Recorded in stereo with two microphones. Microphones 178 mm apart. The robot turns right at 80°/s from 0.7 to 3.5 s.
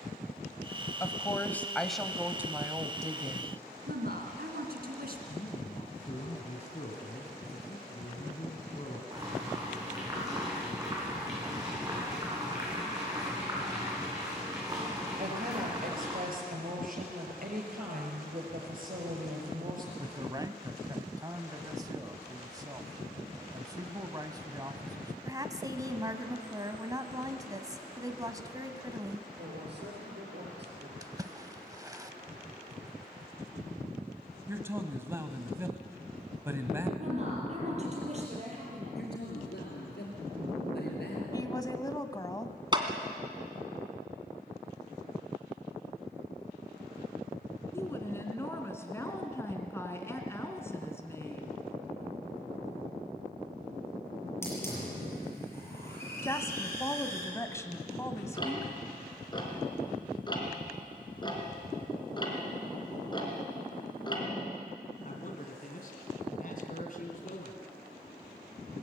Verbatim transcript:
Of course, I shall go to my old piggy. Mama, I want to do wish. I cannot express emotion of any kind with the facility of the most. With the rank of Captain de Desio for itself, and suitable rights for the officers. Perhaps Sadie and Margaret McClure were not blind to this, for they blushed very prettily. Your tongue is loud in the village, but in battle. Mama, I want you to wish for their happiness. Your tongue is loud in the village, but in battle. He was a little girl. You want an enormous Valentine pie Aunt Allison has made. Jasper followed the direction of Polly's finger.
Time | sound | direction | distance
1.0 | a woman speaking | 20° left (ahead or behind) | 1.2 m
3.9 | a woman speaking | 65° right (ahead or behind) | 3 m
5.3 | a man speaking | 40° left (ahead or behind) | 2.5 m
9.1 | boiling | 20° right (ahead or behind) | 8 m
15.2 | a woman speaking | 55° right (ahead or behind) | 6 m
20.0 | a man speaking | 20° right (ahead or behind) | 1.3 m
25.2 | a woman speaking | 20° right (ahead or behind) | 1.5 m
29.4 | a man speaking | 80° right | 7.5 m
31.0 | a splash | 20° right (ahead or behind) | 0.8 m
34.5 | a man speaking | 15° right (ahead or behind) | 1.4 m
37.0 | a woman speaking | 40° right (ahead or behind) | 6.5 m
39.0 | a man speaking | 75° left (ahead or behind) | 6 m
41.3 | a woman speaking | 20° left (ahead or behind) | 1.3 m
42.7 | a clap | 30° right (ahead or behind) | 1.9 m
47.7 | a woman speaking | 15° left (ahead or behind) | 2.5 m
54.4 | a hiss | 15° left (ahead or behind) | 6.5 m
56.2 | a woman speaking | 15° left (ahead or behind) | 1.5 m
58.4 | ticking | 25° left (ahead or behind) | 4 m
65.0 | a man speaking | 55° left (ahead or behind) | 2 m